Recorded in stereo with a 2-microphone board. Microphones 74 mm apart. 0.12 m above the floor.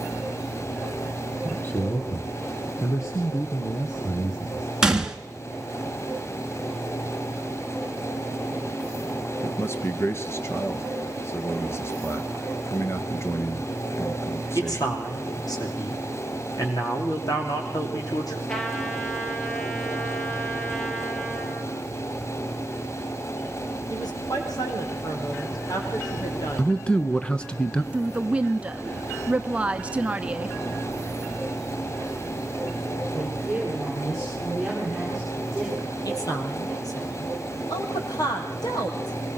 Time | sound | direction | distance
1.4 | a man speaking | 35° left (ahead or behind) | 2.5 m
4.8 | a gunshot | 10° right (ahead or behind) | 1.6 m
9.4 | a man speaking | 40° left (ahead or behind) | 2 m
14.6 | a man speaking | 65° left (ahead or behind) | 6 m
18.5 | a trumpet | 15° left (ahead or behind) | 3.5 m
23.9 | a woman speaking | 75° left (ahead or behind) | 6 m
26.6 | a man speaking | 15° left (ahead or behind) | 1.1 m
27.9 | a woman speaking | 20° right (ahead or behind) | 1.1 m
33.1 | a woman speaking | 5° right (ahead or behind) | 10 m
36.0 | a man speaking | 60° left (ahead or behind) | 4 m
37.7 | a woman speaking | 75° left (ahead or behind) | 6 m